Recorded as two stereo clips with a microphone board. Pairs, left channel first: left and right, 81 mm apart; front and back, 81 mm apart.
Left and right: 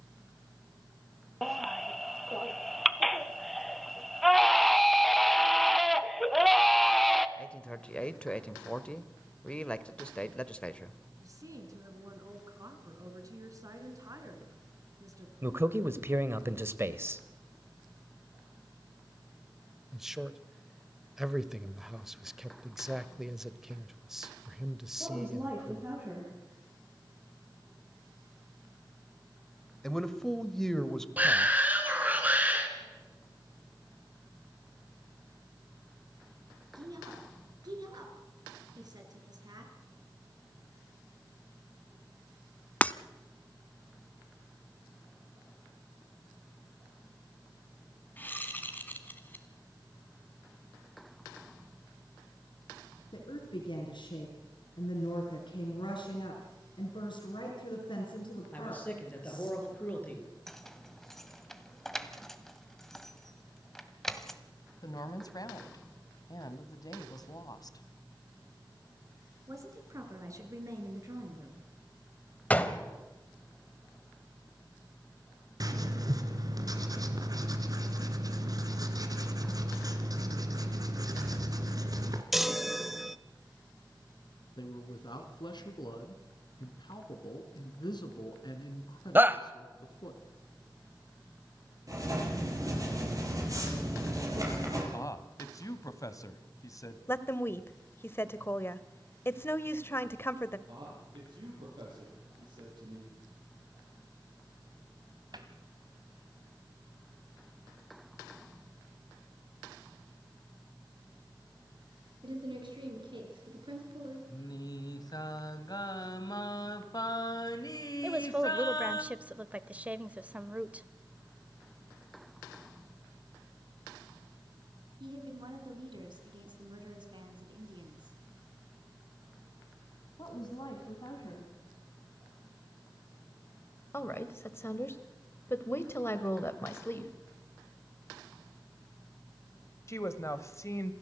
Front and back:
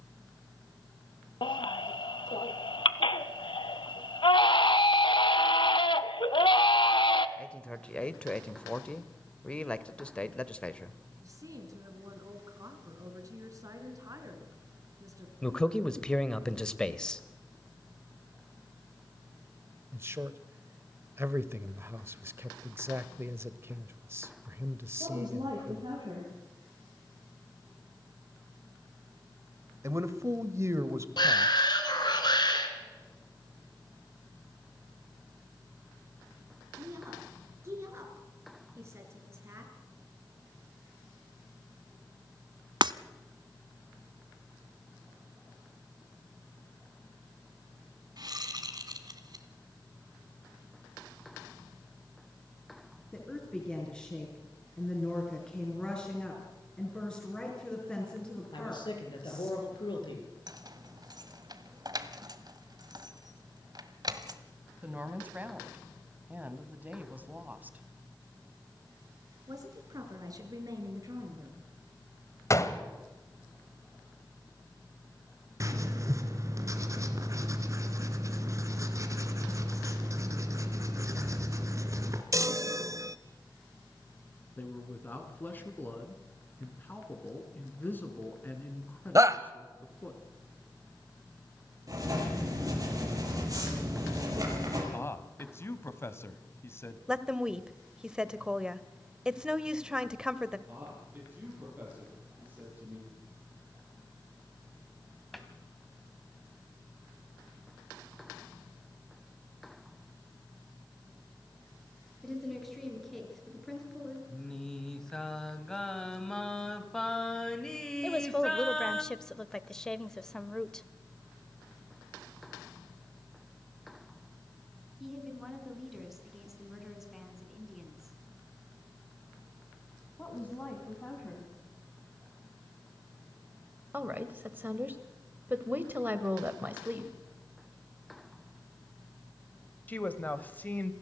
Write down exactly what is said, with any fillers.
eighteen thirty-eight to eighteen forty, re-elected to state legislature. You seem to have won old Conklin over to your side entirely. Mister Mukoki was peering up into space. In short, everything in the house was kept exactly as it came to us, for him to see. What was life without her? And when a full year was past, Gee up, gee up, he said to his hat. The earth began to shake, and the Norfolk came rushing up and burst right through the fence into the park. I was sickened at the horrible cruelty. The Normans rallied, and the day was lost. Wasn't it proper I should remain in the drawing room? They were without flesh or blood, impalpable, invisible, and incredible ah! afoot. Ah, it's you, Professor, he said. Let them weep, he said to Kolya. It's no use trying to comfort them. Ah, it's you, Professor, he said to me. It is an extreme case, but the principle is... It was full of little brown ships that looked like the shavings of some root. He had been one of the leaders against the murderous bands of Indians. What was life without her? All right, said Sanders, but wait till I've rolled up my sleeve. She was now seen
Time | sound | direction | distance
1.4 | a baby crying | straight ahead | 0.9 m
7.4 | a man speaking | 40° left | 1.0 m
11.2 | a woman speaking | 135° right | 4 m
15.4 | a man speaking | 70° right | 1.2 m
19.9 | a man speaking | 170° right | 0.9 m
25.0 | a woman speaking | 155° right | 8.5 m
29.8 | a man speaking | 170° left | 1.5 m
31.2 | a shout | 20° right | 3.5 m
36.8 | a woman speaking | 125° right | 5.5 m
42.8 | breaking glass | 160° left | 0.6 m
48.2 | a whoosh | 155° left | 2 m
53.1 | a woman speaking | 80° left | 5 m
58.5 | a man speaking | 20° left | 6.5 m
60.5 | keys jangling | 175° left | 1.5 m
64.8 | a woman speaking | 115° left | 2 m
69.5 | a woman speaking | 140° right | 4.5 m
72.5 | a gunshot | 25° left | 1.6 m
75.6 | writing | 130° right | 2 m
82.3 | a chime | 175° right | 0.8 m
84.6 | a man speaking | 65° left | 3 m
89.2 | a shout | 145° right | 1.2 m
91.9 | writing | 135° right | 6 m
94.9 | a man speaking | 55° left | 1.6 m
97.1 | a woman speaking | 110° left | 1.1 m
100.7 | a man speaking | 110° right | 10 m
105.3 | a cupboard door | 85° right | 2.5 m
112.2 | a woman speaking | 85° right | 6 m
114.3 | singing | 80° left | 1.8 m
118.0 | a woman speaking | 60° right | 0.9 m
125.0 | a woman speaking | 90° right | 4 m
130.2 | a woman speaking | 70° left | 3.5 m
133.9 | a woman speaking | 130° left | 1.2 m
139.9 | a woman speaking | 60° left | 1.6 m